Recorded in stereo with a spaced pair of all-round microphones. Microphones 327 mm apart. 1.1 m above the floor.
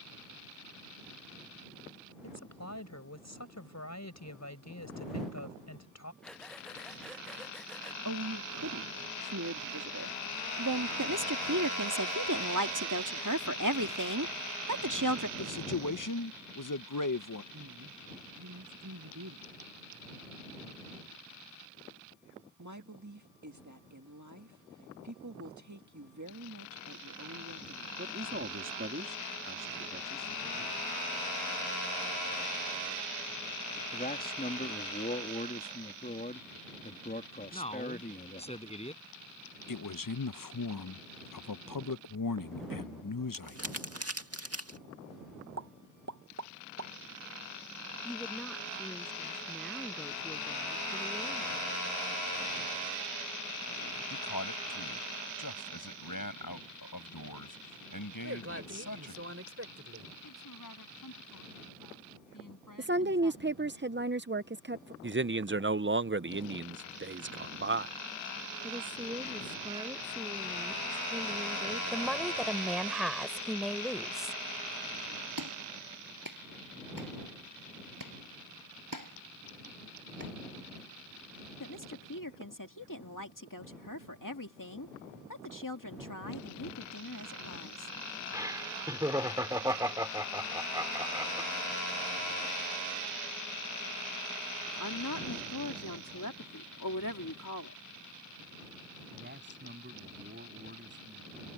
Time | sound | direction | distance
2.2 | a woman speaking | 55° left (ahead or behind) | ?
6.2 | breathing | centre (ahead or behind) | ?
8.1 | a woman speaking | 70° right (ahead or behind) | ?
11.0 | a woman speaking | 65° right (ahead or behind) | ?
15.4 | a man speaking | 70° left (ahead or behind) | ?
17.5 | a woman speaking | 75° right (ahead or behind) | ?
22.6 | a woman speaking | 60° right (ahead or behind) | ?
28.0 | a man speaking | 40° right (ahead or behind) | ?
33.9 | a man speaking | 25° left (ahead or behind) | ?
37.5 | a man speaking | 20° left (ahead or behind) | ?
39.7 | a man speaking | 80° left | ?
43.3 | crumpling | 45° right (ahead or behind) | ?
45.6 | a pop | 55° right (ahead or behind) | ?
48.0 | a woman speaking | centre (ahead or behind) | ?
54.1 | a man speaking | 80° left | ?
58.2 | a man speaking | 45° right (ahead or behind) | ?
60.2 | a woman speaking | 85° left | ?
62.8 | a woman speaking | 35° right (ahead or behind) | ?
65.0 | a man speaking | 35° right (ahead or behind) | ?
68.6 | a woman speaking | 15° right (ahead or behind) | ?
71.9 | a woman speaking | centre (ahead or behind) | ?
75.4 | a clap | 90° right | ?
81.6 | a woman speaking | 75° left (ahead or behind) | ?
88.3 | laughter | 10° right (ahead or behind) | ?
94.8 | a woman speaking | 80° left | ?
99.1 | a man speaking | 35° right (ahead or behind) | ?